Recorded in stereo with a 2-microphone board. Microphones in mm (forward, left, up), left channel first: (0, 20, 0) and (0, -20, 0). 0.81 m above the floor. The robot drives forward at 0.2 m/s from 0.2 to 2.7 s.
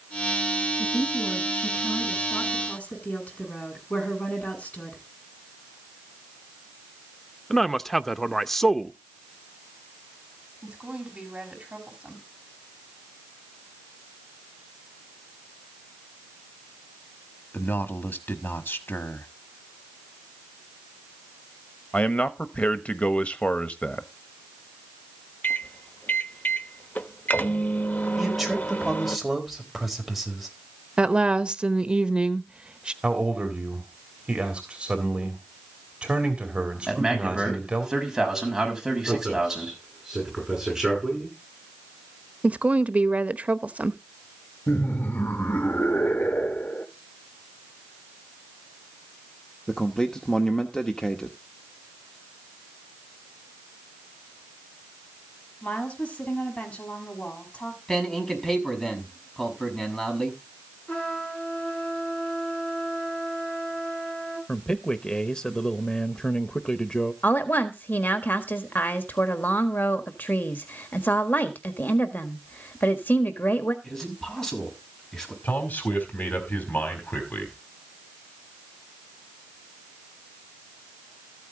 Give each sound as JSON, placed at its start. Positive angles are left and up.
{"t": 0.8, "sound": "a woman speaking", "side_deg": 45, "distance_m": 8.0}
{"t": 7.5, "sound": "a man speaking", "side_deg": 5, "distance_m": 0.6}
{"t": 10.6, "sound": "a woman speaking", "side_deg": -25, "distance_m": 5.5}
{"t": 17.5, "sound": "a man speaking", "side_deg": 65, "distance_m": 1.6}
{"t": 21.9, "sound": "a man speaking", "side_deg": 35, "distance_m": 1.1}
{"t": 25.4, "sound": "a microwave", "side_deg": 50, "distance_m": 1.0}
{"t": 28.2, "sound": "a man speaking", "side_deg": 0, "distance_m": 5.0}
{"t": 31.0, "sound": "a woman speaking", "side_deg": -25, "distance_m": 1.0}
{"t": 33.0, "sound": "a man speaking", "side_deg": -25, "distance_m": 3.0}
{"t": 36.9, "sound": "a man speaking", "side_deg": -10, "distance_m": 6.5}
{"t": 39.1, "sound": "a man speaking", "side_deg": -5, "distance_m": 9.0}
{"t": 42.4, "sound": "a woman speaking", "side_deg": -40, "distance_m": 0.7}
{"t": 44.7, "sound": "laughter", "side_deg": 60, "distance_m": 1.0}
{"t": 49.7, "sound": "a man speaking", "side_deg": 20, "distance_m": 1.2}
{"t": 55.6, "sound": "a woman speaking", "side_deg": 40, "distance_m": 6.0}
{"t": 57.9, "sound": "a man speaking", "side_deg": 15, "distance_m": 5.5}
{"t": 60.9, "sound": "a trumpet", "side_deg": 35, "distance_m": 8.5}
{"t": 64.5, "sound": "a man speaking", "side_deg": 25, "distance_m": 0.9}
{"t": 67.2, "sound": "a woman speaking", "side_deg": 55, "distance_m": 1.5}
{"t": 73.8, "sound": "a man speaking", "side_deg": 15, "distance_m": 6.0}
{"t": 75.4, "sound": "a man speaking", "side_deg": 55, "distance_m": 4.0}